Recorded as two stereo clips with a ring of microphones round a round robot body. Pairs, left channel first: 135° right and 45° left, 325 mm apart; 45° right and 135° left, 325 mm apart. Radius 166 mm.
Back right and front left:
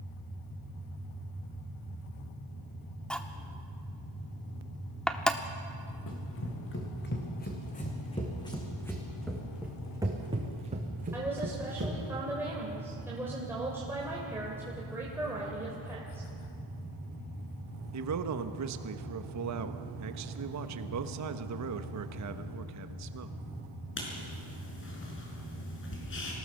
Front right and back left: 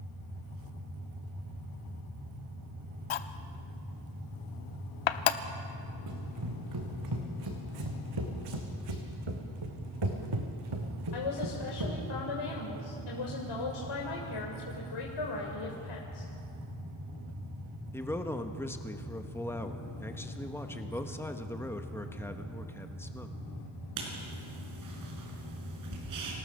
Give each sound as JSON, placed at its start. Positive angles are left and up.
{"t": 3.1, "sound": "cutlery clinking", "azimuth_deg": -45, "distance_m": 0.9}
{"t": 6.1, "sound": "running footsteps", "azimuth_deg": 175, "distance_m": 4.5}
{"t": 11.1, "sound": "a woman speaking", "azimuth_deg": -40, "distance_m": 3.0}
{"t": 17.9, "sound": "a man speaking", "azimuth_deg": 35, "distance_m": 1.2}
{"t": 24.0, "sound": "writing", "azimuth_deg": 170, "distance_m": 5.0}